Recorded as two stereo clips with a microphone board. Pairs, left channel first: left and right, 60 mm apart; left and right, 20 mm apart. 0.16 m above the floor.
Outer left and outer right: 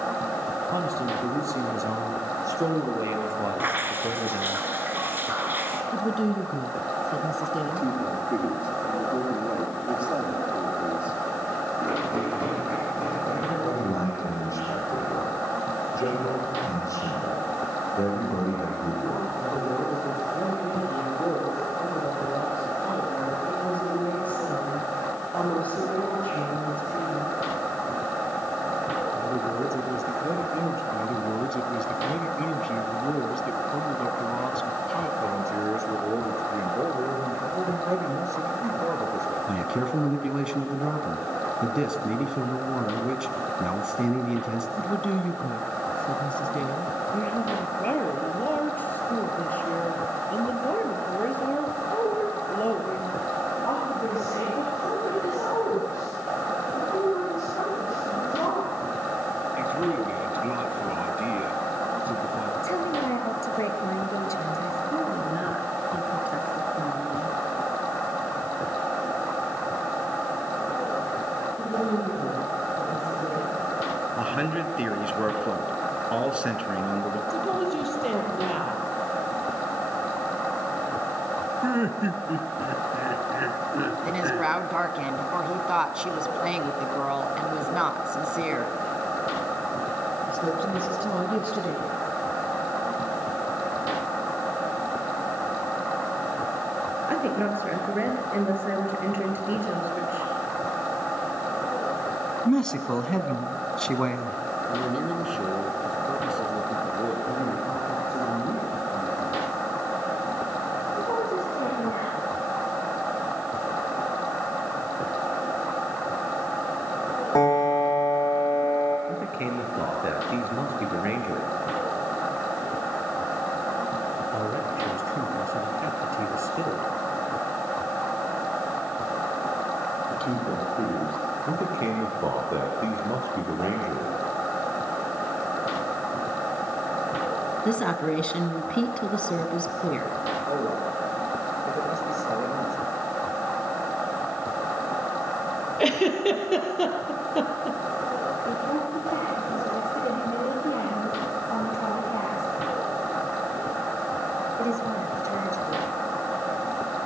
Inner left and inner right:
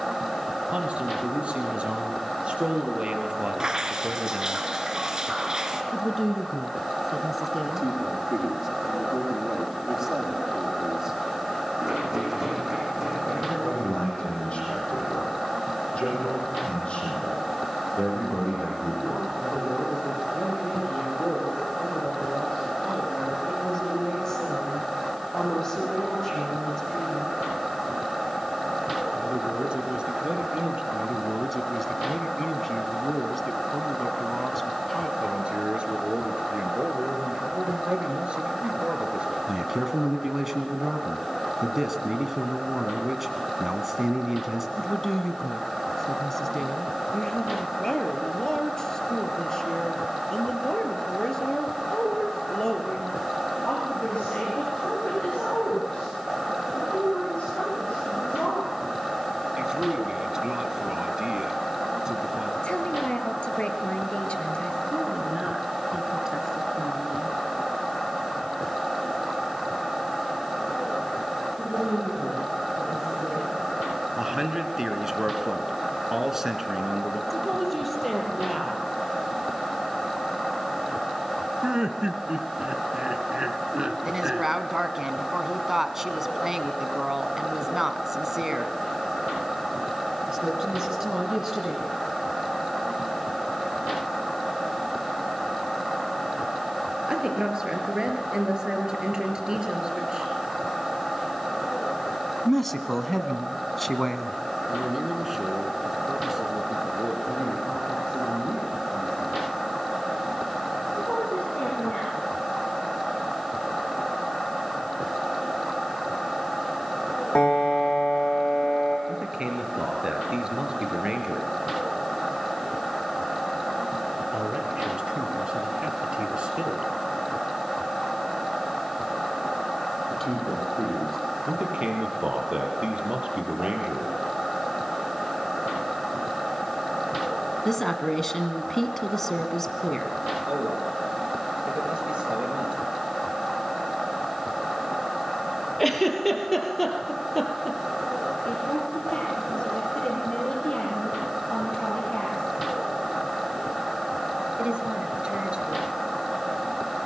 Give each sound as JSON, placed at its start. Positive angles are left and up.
{"t": 0.7, "sound": "a man speaking", "side_deg": -75, "distance_m": 4.5}
{"t": 3.6, "sound": "dripping", "side_deg": -40, "distance_m": 2.0}
{"t": 5.9, "sound": "a woman speaking", "side_deg": 0, "distance_m": 1.5}
{"t": 7.7, "sound": "a man speaking", "side_deg": -30, "distance_m": 6.0}
{"t": 11.8, "sound": "a rattle", "side_deg": -20, "distance_m": 7.5}
{"t": 13.3, "sound": "a man speaking", "side_deg": 70, "distance_m": 7.5}
{"t": 19.4, "sound": "a man speaking", "side_deg": 35, "distance_m": 6.5}
{"t": 23.5, "sound": "a woman speaking", "side_deg": 30, "distance_m": 7.5}
{"t": 29.1, "sound": "a man speaking", "side_deg": -55, "distance_m": 3.5}
{"t": 30.9, "sound": "a man speaking", "side_deg": 10, "distance_m": 1.1}
{"t": 35.2, "sound": "a man speaking", "side_deg": -60, "distance_m": 3.0}
{"t": 39.5, "sound": "a man speaking", "side_deg": -15, "distance_m": 1.3}
{"t": 44.8, "sound": "a woman speaking", "side_deg": 20, "distance_m": 1.0}
{"t": 47.1, "sound": "a woman speaking", "side_deg": 30, "distance_m": 3.0}
{"t": 53.6, "sound": "a woman speaking", "side_deg": 65, "distance_m": 10.0}
{"t": 59.6, "sound": "a man speaking", "side_deg": -30, "distance_m": 1.3}
{"t": 62.6, "sound": "a woman speaking", "side_deg": 65, "distance_m": 2.5}
{"t": 64.9, "sound": "a woman speaking", "side_deg": -25, "distance_m": 2.0}
{"t": 71.6, "sound": "a woman speaking", "side_deg": 0, "distance_m": 8.5}
{"t": 74.2, "sound": "a man speaking", "side_deg": -15, "distance_m": 1.7}
{"t": 77.3, "sound": "a woman speaking", "side_deg": 5, "distance_m": 4.5}
{"t": 81.6, "sound": "laughter", "side_deg": -40, "distance_m": 1.3}
{"t": 84.0, "sound": "a woman speaking", "side_deg": -15, "distance_m": 1.2}
{"t": 90.3, "sound": "a woman speaking", "side_deg": -30, "distance_m": 2.5}
{"t": 97.1, "sound": "a woman speaking", "side_deg": -35, "distance_m": 3.5}
{"t": 102.5, "sound": "a man speaking", "side_deg": 15, "distance_m": 1.1}
{"t": 104.7, "sound": "a man speaking", "side_deg": -10, "distance_m": 2.0}
{"t": 107.3, "sound": "a man speaking", "side_deg": 45, "distance_m": 5.5}
{"t": 111.0, "sound": "a woman speaking", "side_deg": 80, "distance_m": 9.0}
{"t": 117.3, "sound": "a piano", "side_deg": 80, "distance_m": 3.5}
{"t": 119.1, "sound": "a man speaking", "side_deg": -35, "distance_m": 3.0}
{"t": 124.3, "sound": "a man speaking", "side_deg": -55, "distance_m": 2.5}
{"t": 130.1, "sound": "a man speaking", "side_deg": 20, "distance_m": 5.5}
{"t": 131.5, "sound": "a man speaking", "side_deg": -65, "distance_m": 3.5}
{"t": 137.7, "sound": "a woman speaking", "side_deg": 20, "distance_m": 1.2}
{"t": 140.4, "sound": "a man speaking", "side_deg": -70, "distance_m": 5.0}
{"t": 145.8, "sound": "a giggle", "side_deg": 10, "distance_m": 2.5}
{"t": 148.4, "sound": "a woman speaking", "side_deg": 55, "distance_m": 4.5}
{"t": 154.6, "sound": "a woman speaking", "side_deg": -60, "distance_m": 2.5}